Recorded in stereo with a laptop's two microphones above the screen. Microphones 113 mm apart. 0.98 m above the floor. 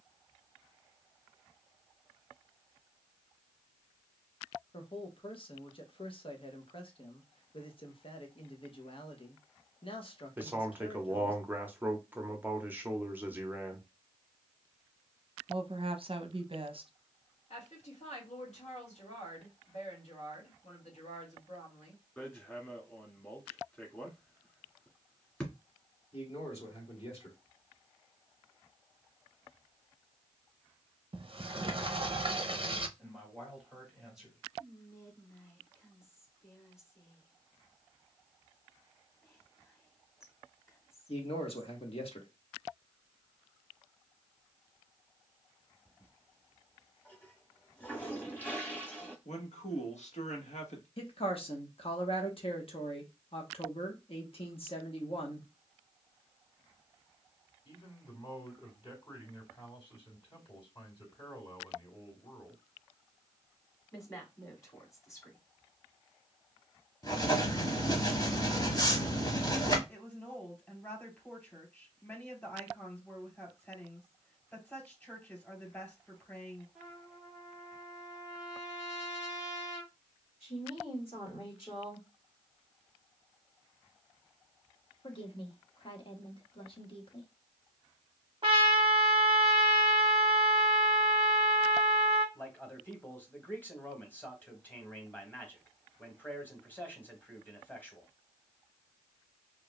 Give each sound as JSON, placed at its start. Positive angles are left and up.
{"t": 4.7, "sound": "a man speaking", "side_deg": 50, "distance_m": 0.7}
{"t": 10.4, "sound": "a man speaking", "side_deg": -15, "distance_m": 0.8}
{"t": 15.5, "sound": "a woman speaking", "side_deg": -50, "distance_m": 0.6}
{"t": 17.5, "sound": "a woman speaking", "side_deg": 70, "distance_m": 1.8}
{"t": 22.2, "sound": "hammering", "side_deg": 15, "distance_m": 1.9}
{"t": 26.1, "sound": "a man speaking", "side_deg": 55, "distance_m": 2.5}
{"t": 31.1, "sound": "a sliding door", "side_deg": -50, "distance_m": 0.5}
{"t": 33.0, "sound": "a man speaking", "side_deg": -5, "distance_m": 1.8}
{"t": 34.6, "sound": "whispering", "side_deg": 25, "distance_m": 2.0}
{"t": 41.1, "sound": "a man speaking", "side_deg": 55, "distance_m": 1.2}
{"t": 45.9, "sound": "a toilet flushing", "side_deg": 15, "distance_m": 1.4}
{"t": 49.2, "sound": "a man speaking", "side_deg": 80, "distance_m": 1.2}
{"t": 51.0, "sound": "a woman speaking", "side_deg": 50, "distance_m": 1.0}
{"t": 57.6, "sound": "a man speaking", "side_deg": 50, "distance_m": 3.0}
{"t": 63.9, "sound": "a woman speaking", "side_deg": 25, "distance_m": 2.5}
{"t": 67.0, "sound": "writing", "side_deg": 35, "distance_m": 1.0}
{"t": 69.9, "sound": "a woman speaking", "side_deg": 20, "distance_m": 3.0}
{"t": 76.8, "sound": "a trumpet", "side_deg": -5, "distance_m": 1.1}
{"t": 80.4, "sound": "a woman speaking", "side_deg": 60, "distance_m": 2.5}
{"t": 85.0, "sound": "a woman speaking", "side_deg": 45, "distance_m": 1.3}
{"t": 88.4, "sound": "a trumpet", "side_deg": -45, "distance_m": 1.0}
{"t": 92.3, "sound": "a man speaking", "side_deg": 15, "distance_m": 1.6}